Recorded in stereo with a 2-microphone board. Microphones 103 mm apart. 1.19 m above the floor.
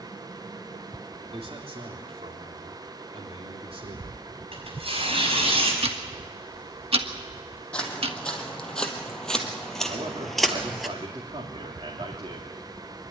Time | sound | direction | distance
1.3 | a man speaking | 80° right | 3.5 m
4.5 | tearing paper | 85° right | 7 m
5.8 | ticking | 85° right | 1.3 m
7.7 | footsteps | 10° left (ahead or behind) | 3 m
9.9 | a man speaking | 75° right (ahead or behind) | 2.5 m